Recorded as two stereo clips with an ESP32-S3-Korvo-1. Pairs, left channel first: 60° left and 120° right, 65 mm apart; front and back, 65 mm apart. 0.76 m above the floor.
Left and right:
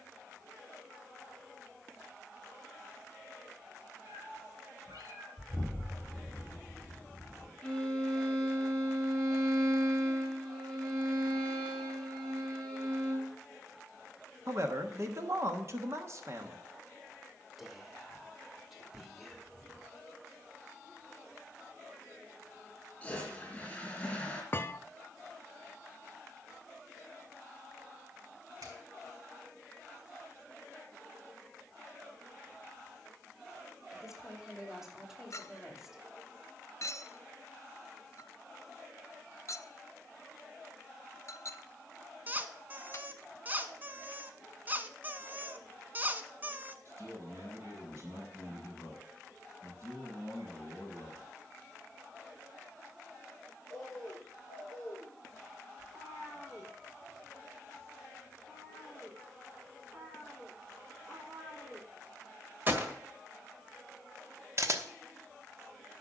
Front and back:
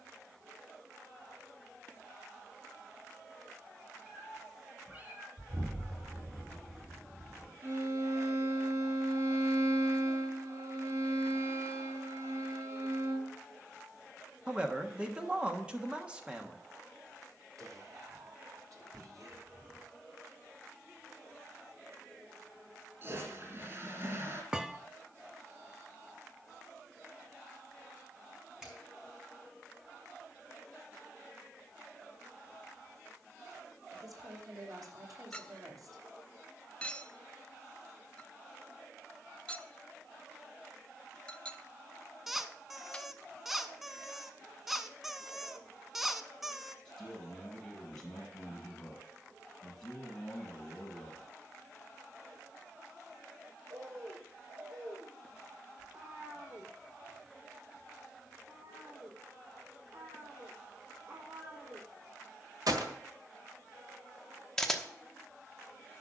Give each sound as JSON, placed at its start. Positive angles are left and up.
{"t": 4.1, "sound": "a cat meowing", "azimuth_deg": -95, "distance_m": 2.5}
{"t": 5.4, "sound": "an explosion", "azimuth_deg": 150, "distance_m": 2.0}
{"t": 7.6, "sound": "a violin", "azimuth_deg": 140, "distance_m": 5.5}
{"t": 14.5, "sound": "a man speaking", "azimuth_deg": -110, "distance_m": 1.4}
{"t": 17.6, "sound": "whispering", "azimuth_deg": 155, "distance_m": 2.0}
{"t": 23.0, "sound": "a toilet flushing", "azimuth_deg": 135, "distance_m": 3.5}
{"t": 24.5, "sound": "a thud", "azimuth_deg": 105, "distance_m": 0.6}
{"t": 28.6, "sound": "a finger snap", "azimuth_deg": -95, "distance_m": 4.5}
{"t": 33.9, "sound": "a woman speaking", "azimuth_deg": 155, "distance_m": 2.5}
{"t": 35.3, "sound": "a clink", "azimuth_deg": 70, "distance_m": 0.5}
{"t": 42.3, "sound": "a squeak", "azimuth_deg": -95, "distance_m": 0.7}
{"t": 46.9, "sound": "a man speaking", "azimuth_deg": -80, "distance_m": 5.5}
{"t": 53.7, "sound": "a bird", "azimuth_deg": 155, "distance_m": 4.0}
{"t": 55.8, "sound": "a cat meowing", "azimuth_deg": -175, "distance_m": 6.0}
{"t": 62.7, "sound": "a gunshot", "azimuth_deg": -175, "distance_m": 1.6}
{"t": 64.6, "sound": "a camera shutter", "azimuth_deg": -80, "distance_m": 1.0}